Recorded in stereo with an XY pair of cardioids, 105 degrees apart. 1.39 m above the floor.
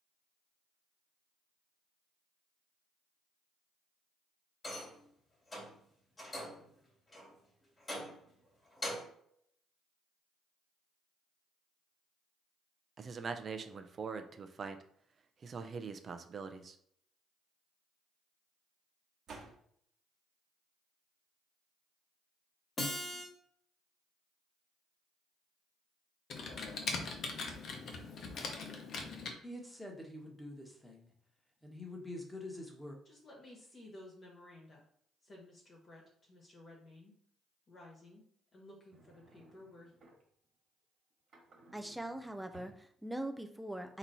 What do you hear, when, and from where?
4.6 s a rattle: 25° left, 1.8 m
13.0 s a man speaking: 40° right, 0.6 m
19.3 s a door slam: 55° right, 1.3 m
22.8 s a guitar: 30° left, 1.6 m
26.3 s typing on a keyboard: 60° left, 0.9 m
29.4 s a woman speaking: 5° left, 1.3 m
33.0 s a woman speaking: 45° left, 1.4 m
38.9 s a drawer: 45° right, 1.7 m
41.7 s a woman speaking: 5° right, 0.6 m